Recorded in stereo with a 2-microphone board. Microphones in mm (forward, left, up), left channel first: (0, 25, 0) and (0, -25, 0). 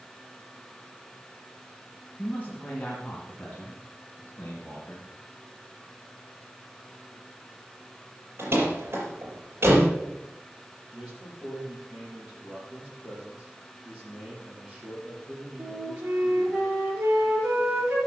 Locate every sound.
2.2 s a man speaking: 30° left (ahead or behind), 2 m; by 5.1 s 60° left (ahead or behind), 3 m
8.4 s a door slam: 55° right (ahead or behind), 5.5 m
10.9 s a man speaking: 20° right (ahead or behind), 7 m
15.6 s a flute: 40° right (ahead or behind), 5 m